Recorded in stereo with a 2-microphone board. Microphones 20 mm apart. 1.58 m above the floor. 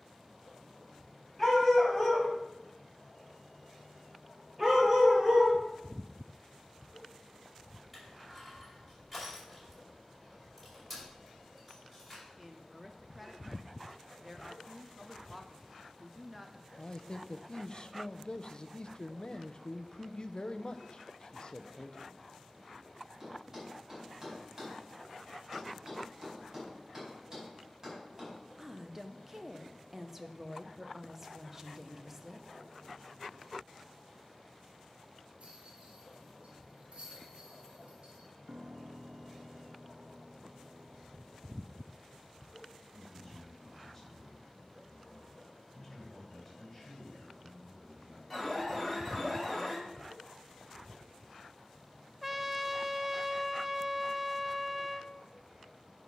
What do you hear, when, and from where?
1.4 s a dog barking: 5° left (ahead or behind), 4.5 m; by 5.6 s 30° right (ahead or behind), 3 m
7.9 s crushing: centre (ahead or behind), 5.5 m
12.4 s a man speaking: 10° right (ahead or behind), 0.5 m
16.8 s a man speaking: 40° left (ahead or behind), 0.7 m
23.2 s a thud: 20° right (ahead or behind), 4.5 m
28.6 s a woman speaking: 15° right (ahead or behind), 0.8 m
35.4 s a rattle: 55° right (ahead or behind), 3 m
38.5 s a piano: 45° right (ahead or behind), 0.9 m
42.9 s a man speaking: 10° left (ahead or behind), 4.5 m
48.3 s an alarm: 5° left (ahead or behind), 5.5 m
52.2 s a trumpet: 10° right (ahead or behind), 0.5 m